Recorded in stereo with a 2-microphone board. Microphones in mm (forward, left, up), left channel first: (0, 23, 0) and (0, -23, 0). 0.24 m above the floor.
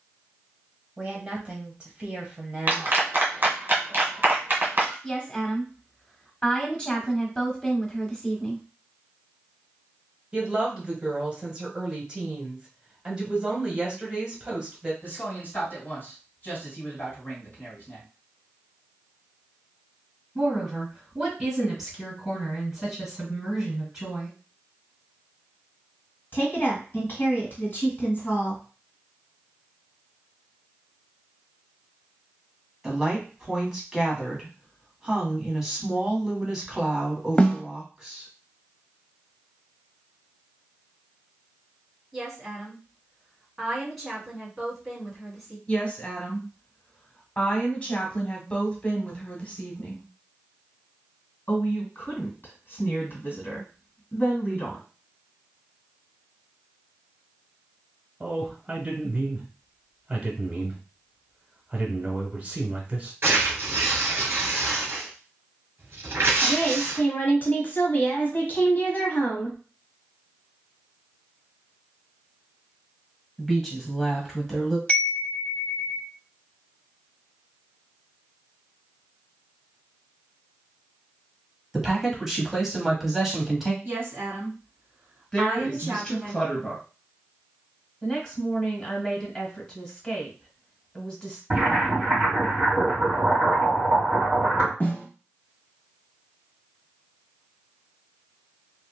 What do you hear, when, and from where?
1.0 s a woman speaking: 25° right (ahead or behind), 1.1 m
2.7 s a clap: 40° right (ahead or behind), 1.5 m
5.0 s a woman speaking: 20° left (ahead or behind), 1.1 m
10.3 s a woman speaking: 20° right (ahead or behind), 1.2 m
15.0 s a man speaking: 40° left (ahead or behind), 2 m
20.4 s a woman speaking: 5° right (ahead or behind), 2.5 m
26.3 s a woman speaking: 45° left (ahead or behind), 2 m
32.8 s a woman speaking: 10° right (ahead or behind), 1.5 m
37.4 s a snare drum: 20° left (ahead or behind), 0.6 m
42.1 s a woman speaking: 5° right (ahead or behind), 2 m
45.7 s a woman speaking: 25° left (ahead or behind), 1.2 m
51.5 s a woman speaking: 45° left (ahead or behind), 2 m
58.2 s a man speaking: 20° right (ahead or behind), 0.9 m
63.2 s tearing paper: 50° right (ahead or behind), 1.8 m
66.4 s a woman speaking: 40° left (ahead or behind), 1.3 m
73.4 s a woman speaking: 10° left (ahead or behind), 1.7 m
74.9 s a chime: 30° left (ahead or behind), 1.3 m
81.7 s a man speaking: 10° right (ahead or behind), 1.1 m
83.8 s a woman speaking: 35° right (ahead or behind), 1.9 m
85.3 s a woman speaking: 20° left (ahead or behind), 1.8 m
88.0 s a woman speaking: 20° left (ahead or behind), 1.6 m
91.5 s boiling: 25° right (ahead or behind), 2.5 m
94.8 s a snare drum: 35° left (ahead or behind), 1.1 m